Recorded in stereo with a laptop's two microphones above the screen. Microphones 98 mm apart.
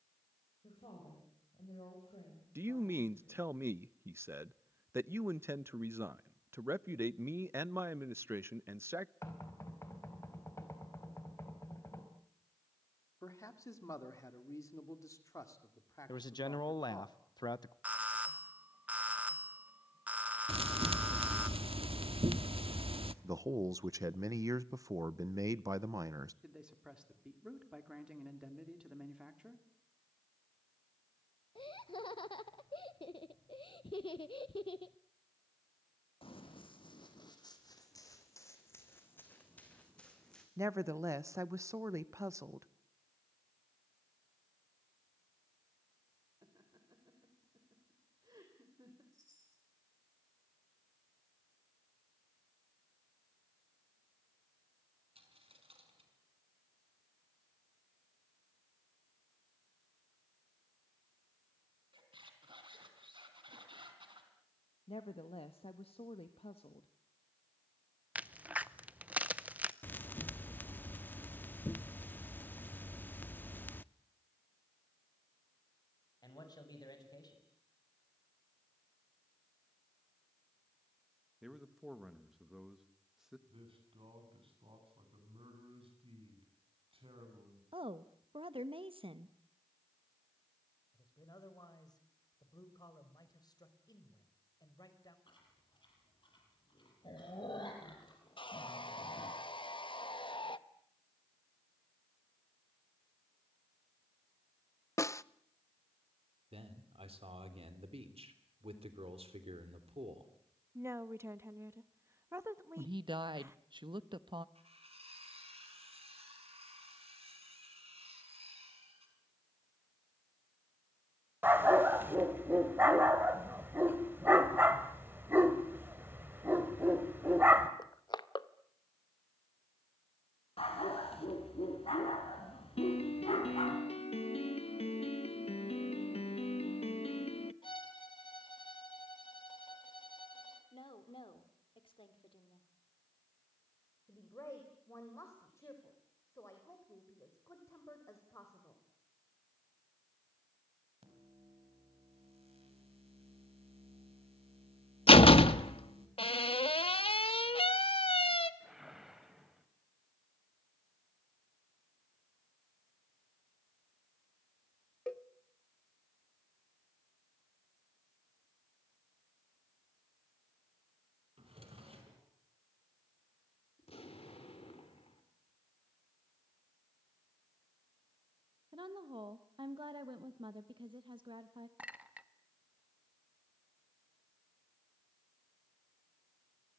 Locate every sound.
0.6 s a woman speaking: 65° left (ahead or behind), 6 m
2.5 s a man speaking: 25° right (ahead or behind), 0.5 m
9.2 s knocking: 25° left (ahead or behind), 4.5 m
13.2 s a man speaking: 35° left (ahead or behind), 2 m
16.1 s a man speaking: 45° left (ahead or behind), 0.6 m
17.8 s a doorbell: 15° right (ahead or behind), 1.4 m
20.5 s a thud: 70° right (ahead or behind), 0.9 m
23.2 s a man speaking: 35° right (ahead or behind), 0.6 m
26.4 s a man speaking: 10° right (ahead or behind), 2.0 m
31.6 s laughter: 55° left (ahead or behind), 0.6 m
36.2 s running footsteps: 65° left (ahead or behind), 3.5 m; by 40.5 s 5° left (ahead or behind), 5 m
40.6 s a woman speaking: 30° right (ahead or behind), 0.9 m
46.4 s laughter: 40° right (ahead or behind), 4.5 m
49.1 s a chime: 35° right (ahead or behind), 10 m
55.1 s a dropped coin: 70° right (ahead or behind), 4.5 m
61.9 s a squeak: 55° right (ahead or behind), 4.5 m
64.9 s a woman speaking: 75° left (ahead or behind), 1.2 m
68.2 s a crack: 15° right (ahead or behind), 0.7 m
69.8 s a thud: 20° left (ahead or behind), 0.6 m
76.2 s a man speaking: 40° left (ahead or behind), 7 m
81.4 s a man speaking: 5° right (ahead or behind), 1.4 m
83.5 s a man speaking: 65° right (ahead or behind), 9 m
87.7 s a woman speaking: 65° right (ahead or behind), 1.0 m
90.9 s a man speaking: 40° left (ahead or behind), 5 m
95.3 s chewing: 55° left (ahead or behind), 5.5 m
98.4 s sawing: 55° left (ahead or behind), 0.8 m
105.0 s a snare drum: 30° left (ahead or behind), 0.5 m
106.5 s a man speaking: 80° right, 3 m
110.8 s a woman speaking: 25° right (ahead or behind), 1.2 m
112.8 s a woman speaking: 55° right (ahead or behind), 1.2 m
114.5 s cutlery clinking: 85° right, 5.5 m
121.4 s a dog barking: 20° right (ahead or behind), 2.5 m
127.8 s crushing: 45° left (ahead or behind), 0.6 m
130.6 s a dog barking: 80° left, 3 m
132.8 s a piano: 85° left, 0.8 m
137.6 s a violin: 60° left (ahead or behind), 4 m
140.7 s a woman speaking: 60° left (ahead or behind), 3 m
144.1 s a woman speaking: 30° left (ahead or behind), 4 m
151.0 s a microwave: 90° right, 5 m
155.1 s a door slam: 70° left (ahead or behind), 0.9 m
158.6 s a whoosh: 5° right (ahead or behind), 3 m
165.1 s a cowbell: 10° left (ahead or behind), 0.8 m
171.4 s a drawer: 75° right (ahead or behind), 5.5 m
173.8 s an explosion: 80° left, 3 m
178.7 s a woman speaking: 55° right (ahead or behind), 1.2 m
181.8 s a clink: 15° right (ahead or behind), 0.9 m